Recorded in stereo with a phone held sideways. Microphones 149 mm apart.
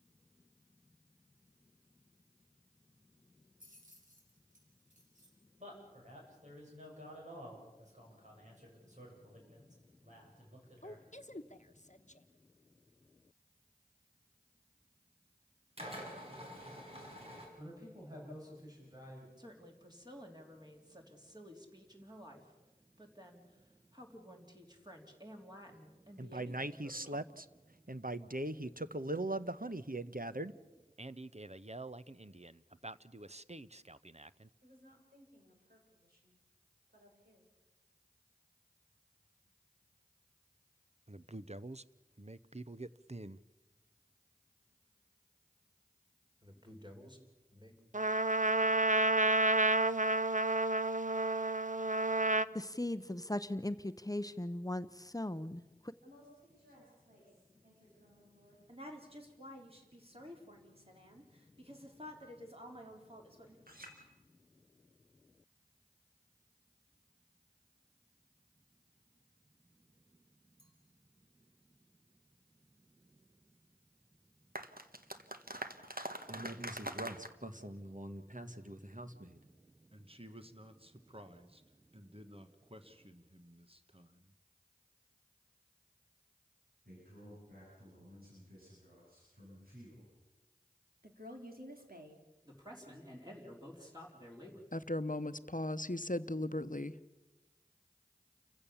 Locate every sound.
3.6 s keys jangling: 65° right (ahead or behind), 4.5 m; by 5.3 s 55° right (ahead or behind), 6.5 m
5.6 s a man speaking: 50° right (ahead or behind), 8 m
10.8 s a woman speaking: 55° left (ahead or behind), 1.1 m
15.8 s a drill: 40° right (ahead or behind), 5.5 m
17.6 s a man speaking: 25° right (ahead or behind), 6.5 m
19.4 s a woman speaking: 30° right (ahead or behind), 3 m
26.2 s a man speaking: 70° right (ahead or behind), 0.7 m
31.0 s a man speaking: 45° right (ahead or behind), 0.6 m
34.6 s a woman speaking: 85° right, 6 m
41.1 s a man speaking: 45° right (ahead or behind), 0.6 m
46.4 s a man speaking: 30° right (ahead or behind), 3.5 m
47.9 s a trumpet: 60° right (ahead or behind), 0.5 m
52.5 s a woman speaking: 25° left (ahead or behind), 0.6 m
56.0 s a woman speaking: 80° right, 9 m
58.7 s a woman speaking: 40° right (ahead or behind), 4 m
63.7 s a clink: 85° right, 4 m
70.6 s a clink: 40° right (ahead or behind), 6 m
74.5 s a clap: 80° right, 1.3 m
76.3 s a man speaking: 60° right (ahead or behind), 1.4 m
79.9 s a man speaking: 40° right (ahead or behind), 1.2 m
86.8 s a man speaking: 85° right, 9.5 m
91.0 s a woman speaking: 85° right, 3 m
92.5 s a man speaking: 25° right (ahead or behind), 4 m
94.7 s a woman speaking: 65° left (ahead or behind), 0.7 m